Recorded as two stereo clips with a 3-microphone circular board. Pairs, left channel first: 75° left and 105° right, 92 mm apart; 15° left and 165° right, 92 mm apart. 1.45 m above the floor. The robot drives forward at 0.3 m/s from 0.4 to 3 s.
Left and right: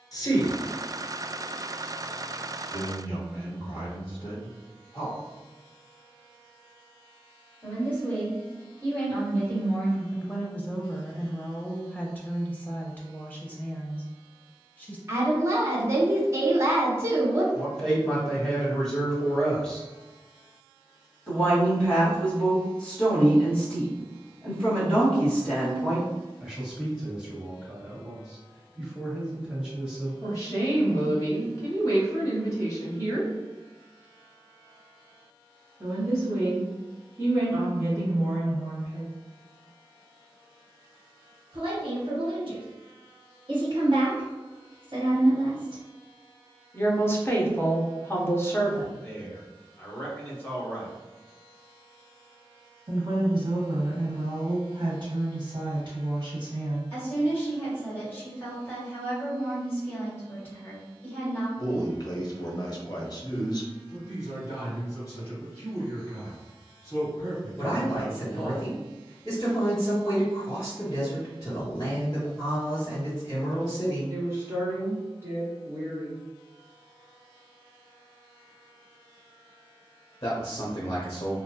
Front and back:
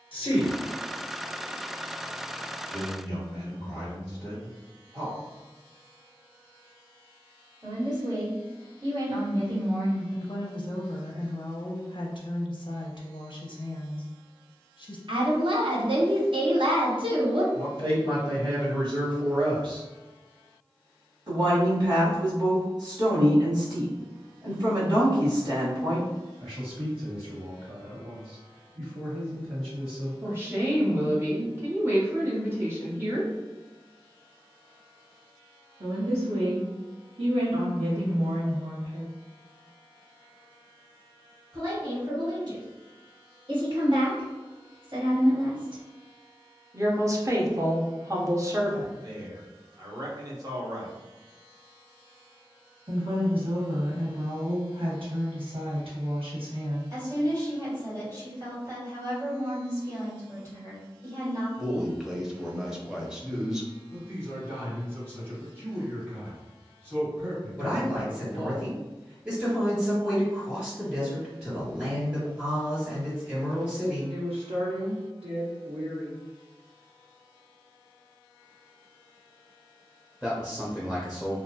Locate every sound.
0.1 s a man speaking: 25° left, 0.9 m; by 0.6 s 30° left, 0.9 m
2.7 s a man speaking: 160° left, 1.2 m; by 5.2 s 165° left, 1.3 m
7.6 s a woman speaking: 145° left, 1.7 m
10.1 s a woman speaking: 5° left, 0.5 m
15.1 s a woman speaking: 160° right, 0.7 m
17.5 s a man speaking: 155° left, 1.3 m
21.3 s a woman speaking: 155° left, 1.6 m
26.4 s a man speaking: 170° left, 1.8 m
30.2 s a woman speaking: 130° left, 1.2 m
35.8 s a woman speaking: 175° right, 0.9 m
41.5 s a woman speaking: 130° right, 1.3 m
43.5 s a woman speaking: 135° right, 1.0 m
46.7 s a woman speaking: 140° left, 0.6 m
49.0 s a man speaking: 145° left, 0.9 m
52.9 s a woman speaking: 145° right, 1.4 m
56.9 s a woman speaking: 145° left, 1.9 m
61.6 s a man speaking: 110° left, 0.7 m
63.9 s a man speaking: 130° left, 1.6 m
67.6 s a man speaking: 120° left, 1.9 m
74.1 s a woman speaking: 170° right, 1.2 m
80.2 s a man speaking: 115° left, 0.6 m